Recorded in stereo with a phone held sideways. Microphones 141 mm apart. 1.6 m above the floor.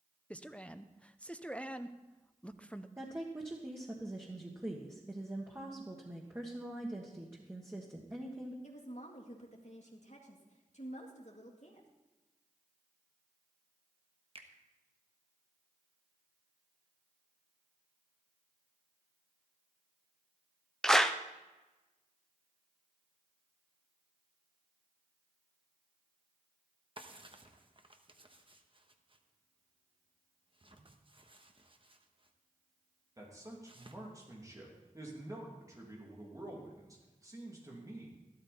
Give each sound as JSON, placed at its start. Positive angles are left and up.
{"t": 0.3, "sound": "a man speaking", "side_deg": 10, "distance_m": 0.6}
{"t": 3.0, "sound": "a woman speaking", "side_deg": -20, "distance_m": 1.5}
{"t": 8.6, "sound": "a woman speaking", "side_deg": 55, "distance_m": 2.0}
{"t": 14.3, "sound": "a finger snap", "side_deg": -45, "distance_m": 1.3}
{"t": 20.8, "sound": "a clap", "side_deg": 5, "distance_m": 0.6}
{"t": 27.0, "sound": "a drawer", "side_deg": -40, "distance_m": 1.0}
{"t": 33.2, "sound": "a man speaking", "side_deg": -25, "distance_m": 3.0}